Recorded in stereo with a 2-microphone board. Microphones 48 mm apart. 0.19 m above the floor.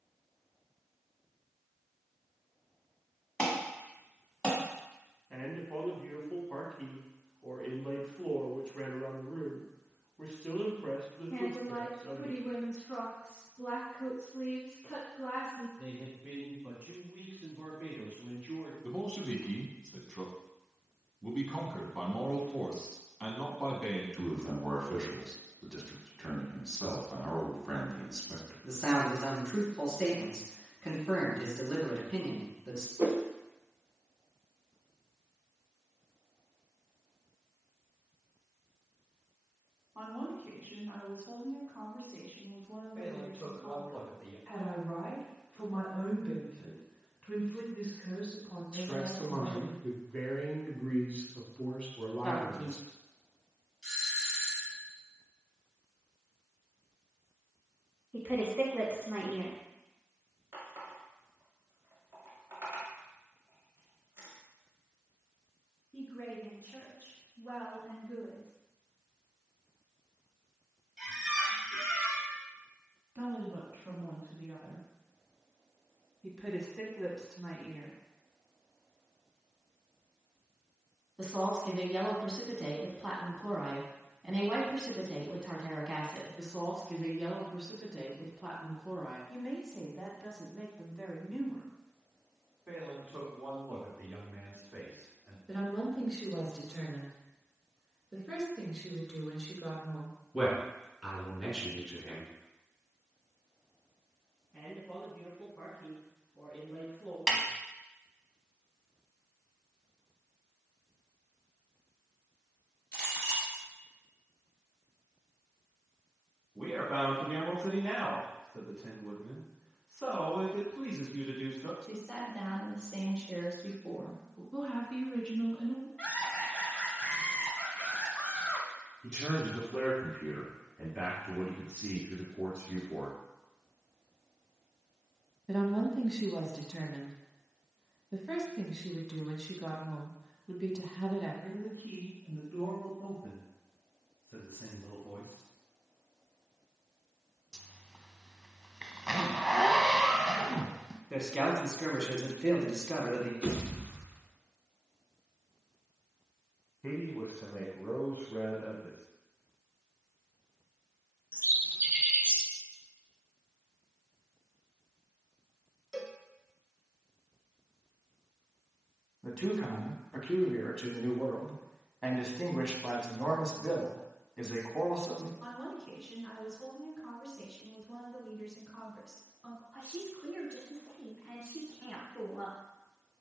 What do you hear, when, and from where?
3.4 s an alarm: 20° left (ahead or behind), 1.6 m
5.3 s a man speaking: 15° left (ahead or behind), 1.2 m
11.3 s a woman speaking: 20° left (ahead or behind), 1.5 m
15.8 s a man speaking: 25° right (ahead or behind), 1.4 m
18.8 s a man speaking: 15° left (ahead or behind), 1.2 m
24.1 s a man speaking: centre (ahead or behind), 1.3 m
28.6 s a man speaking: centre (ahead or behind), 1.4 m
33.0 s a whoosh: 45° right (ahead or behind), 0.6 m
40.0 s a woman speaking: 25° right (ahead or behind), 1.4 m
43.0 s a man speaking: centre (ahead or behind), 2 m
44.5 s a woman speaking: 25° left (ahead or behind), 1.5 m
48.7 s a man speaking: 20° left (ahead or behind), 1.1 m
52.2 s a man speaking: 15° left (ahead or behind), 1.1 m
53.8 s a doorbell: 5° right (ahead or behind), 2 m
58.1 s a woman speaking: 40° right (ahead or behind), 1.3 m
60.5 s a running tap: 50° right (ahead or behind), 1.8 m
65.9 s a woman speaking: 35° left (ahead or behind), 2.5 m
71.0 s a squeak: centre (ahead or behind), 2 m
73.2 s a woman speaking: 50° right (ahead or behind), 1.7 m
76.2 s a woman speaking: centre (ahead or behind), 1.0 m
81.2 s a woman speaking: 15° right (ahead or behind), 1.4 m
86.4 s a woman speaking: centre (ahead or behind), 1.1 m
89.3 s a woman speaking: 15° left (ahead or behind), 1.1 m
92.7 s a man speaking: 30° right (ahead or behind), 1.9 m
95.5 s a woman speaking: centre (ahead or behind), 1.9 m
100.3 s a man speaking: centre (ahead or behind), 2.5 m
104.5 s a man speaking: 30° left (ahead or behind), 2.5 m
107.3 s a snare drum: 10° left (ahead or behind), 0.7 m
112.9 s a clink: 20° left (ahead or behind), 1.9 m
116.5 s a man speaking: 15° left (ahead or behind), 1.6 m
121.8 s a woman speaking: 5° left (ahead or behind), 1.2 m
124.5 s a woman speaking: 15° left (ahead or behind), 1.5 m
126.0 s laughter: 25° left (ahead or behind), 1.3 m
129.0 s a man speaking: 10° left (ahead or behind), 2 m
135.5 s a woman speaking: 5° right (ahead or behind), 1.1 m
141.4 s a man speaking: 35° left (ahead or behind), 1.9 m
147.5 s a zipper: centre (ahead or behind), 0.5 m
151.1 s a man speaking: centre (ahead or behind), 1.2 m
153.4 s a pop: 25° right (ahead or behind), 1.4 m
156.8 s a man speaking: 30° left (ahead or behind), 1.3 m
161.3 s a bird: 45° right (ahead or behind), 0.7 m
165.9 s a cowbell: 5° right (ahead or behind), 0.8 m
169.2 s a man speaking: 15° left (ahead or behind), 1.1 m
175.4 s a woman speaking: 5° left (ahead or behind), 1.8 m
179.7 s a woman speaking: 10° left (ahead or behind), 1.3 m